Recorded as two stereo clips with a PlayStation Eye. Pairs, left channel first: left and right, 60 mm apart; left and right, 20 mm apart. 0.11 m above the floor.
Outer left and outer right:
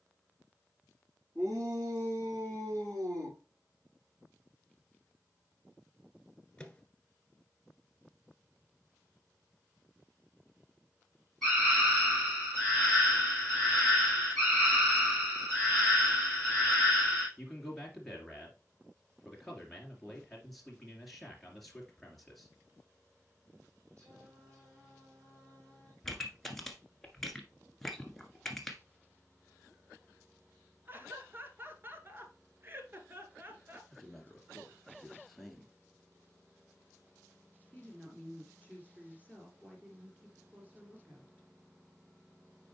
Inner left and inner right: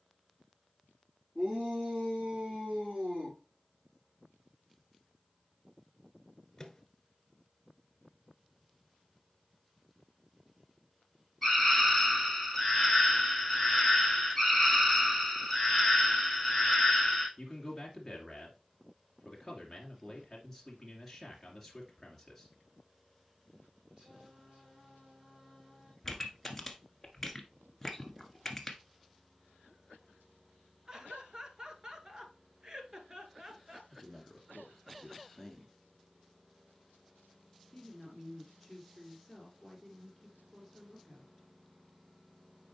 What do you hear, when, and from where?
1.4 s a shout: 40° right (ahead or behind), 3.5 m; by 3.4 s 65° right (ahead or behind), 4.5 m
6.6 s a microwave: 15° left (ahead or behind), 1.1 m
11.4 s a scream: 5° left (ahead or behind), 4.5 m
17.4 s a man speaking: centre (ahead or behind), 2 m
24.0 s singing: 55° right (ahead or behind), 5.5 m
26.0 s a pop: 5° left (ahead or behind), 1.2 m
30.9 s laughter: 35° right (ahead or behind), 1.5 m
33.9 s a man speaking: 5° left (ahead or behind), 2 m
37.7 s a woman speaking: 20° right (ahead or behind), 2 m